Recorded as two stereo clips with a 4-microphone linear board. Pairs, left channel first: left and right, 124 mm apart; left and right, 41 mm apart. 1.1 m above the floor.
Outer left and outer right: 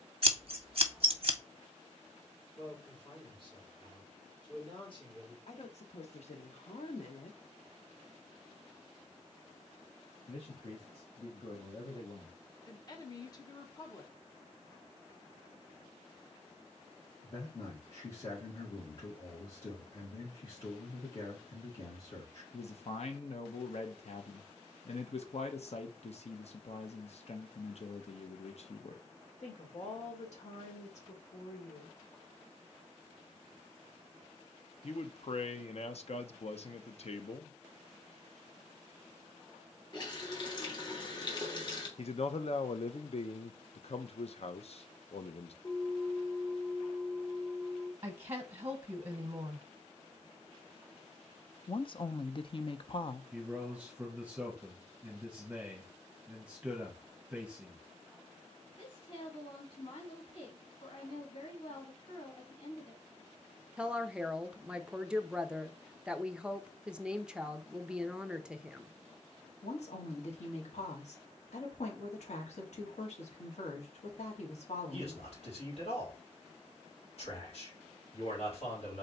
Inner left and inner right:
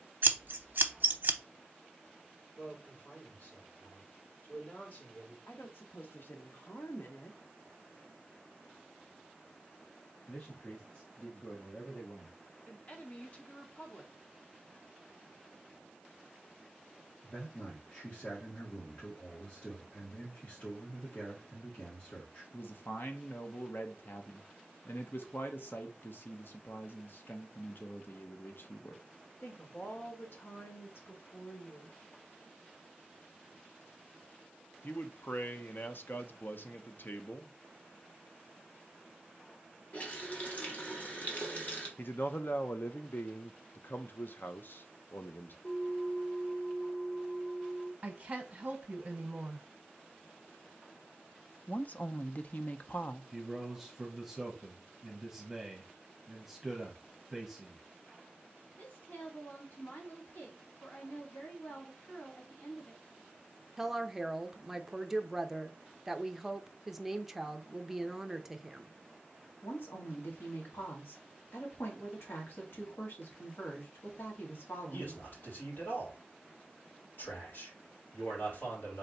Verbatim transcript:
Well, confine himself now to announcing that he... I don't suppose there's any harm in it. Mission priests leave doing whatever they want. An enemy to the Republic. That night, she sat in her room till all was still, and then she stole into the garret and began a search. It was a fine, noble red tabby, and it was quite a sight to see the surprising strength and agility with which he worked. Think of all the time that's before you. He would pray and ask God's blessing at the table. He did not allow a living being to come to his house or live in. I can't help you anymore. Once only did he make Paul. He rose from the sofa in dismay and stood up, facing. This tail belonged to my little pig, for I know very well the curl at the end of it. Tell our herald, my poor dear brother, that we hope his name child will be an honor to him. Once only did he make pause, at a point where the tracks of two horses converged with that he was following. He is not deceived at all. Trash. You are not fond of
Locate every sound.
0.2 s scissors: 50° right (ahead or behind), 0.7 m
2.6 s a man speaking: 45° left (ahead or behind), 2.5 m
5.5 s a woman speaking: 65° left (ahead or behind), 1.1 m
10.3 s a man speaking: 45° left (ahead or behind), 1.3 m
12.7 s a woman speaking: 30° left (ahead or behind), 1.3 m
17.2 s a man speaking: 45° left (ahead or behind), 1.8 m
22.5 s a man speaking: 60° left (ahead or behind), 0.9 m
29.4 s a woman speaking: 70° left (ahead or behind), 1.9 m
34.8 s a man speaking: 60° left (ahead or behind), 0.6 m
39.9 s a running tap: 40° left (ahead or behind), 1.4 m
42.0 s a man speaking: 60° left (ahead or behind), 0.6 m
45.6 s a bell: 45° left (ahead or behind), 2.5 m
48.0 s a woman speaking: 30° right (ahead or behind), 0.9 m
51.7 s a woman speaking: 45° left (ahead or behind), 0.5 m
53.3 s a man speaking: 10° right (ahead or behind), 1.1 m
58.8 s a woman speaking: 60° left (ahead or behind), 1.8 m
63.8 s a woman speaking: 5° right (ahead or behind), 0.5 m
69.6 s a woman speaking: 65° left (ahead or behind), 1.9 m
74.9 s a man speaking: 60° left (ahead or behind), 3 m